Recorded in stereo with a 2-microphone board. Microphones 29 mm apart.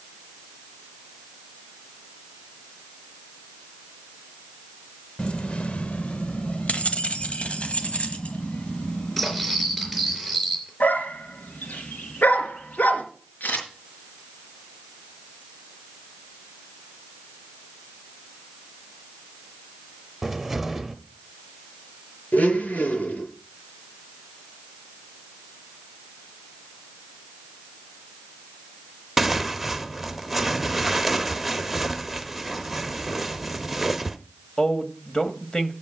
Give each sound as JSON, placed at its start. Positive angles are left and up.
{"t": 5.2, "sound": "keys jangling", "side_deg": 35, "distance_m": 0.7}
{"t": 9.2, "sound": "cutlery clinking", "side_deg": 5, "distance_m": 3.5}
{"t": 10.8, "sound": "a dog barking", "side_deg": 75, "distance_m": 2.5}
{"t": 13.4, "sound": "a camera shutter", "side_deg": 75, "distance_m": 5.5}
{"t": 20.2, "sound": "a cupboard door", "side_deg": -5, "distance_m": 0.9}
{"t": 22.3, "sound": "a blender", "side_deg": 65, "distance_m": 5.0}
{"t": 29.2, "sound": "tearing paper", "side_deg": -5, "distance_m": 0.8}
{"t": 34.6, "sound": "a man speaking", "side_deg": 25, "distance_m": 1.6}